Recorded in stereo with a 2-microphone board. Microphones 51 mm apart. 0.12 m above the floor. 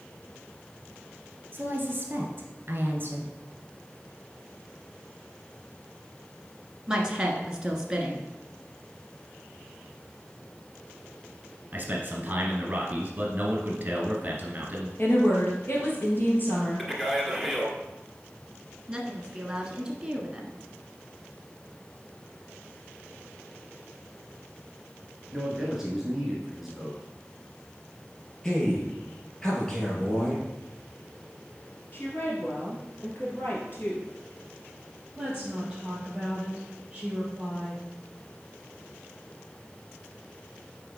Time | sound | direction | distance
1.5 | a woman speaking | 45° right (ahead or behind) | 1.5 m
6.9 | a woman speaking | 15° right (ahead or behind) | 1.3 m
11.7 | a man speaking | 35° right (ahead or behind) | 1.4 m
15.0 | a woman speaking | 40° left (ahead or behind) | 2.5 m
16.8 | a man speaking | centre (ahead or behind) | 1.6 m
18.9 | a woman speaking | 20° right (ahead or behind) | 1.1 m
25.3 | a man speaking | 5° right (ahead or behind) | 1.5 m
28.4 | a man speaking | 10° left (ahead or behind) | 2.5 m
31.9 | a woman speaking | 40° left (ahead or behind) | 3 m
35.1 | a woman speaking | 15° right (ahead or behind) | 4 m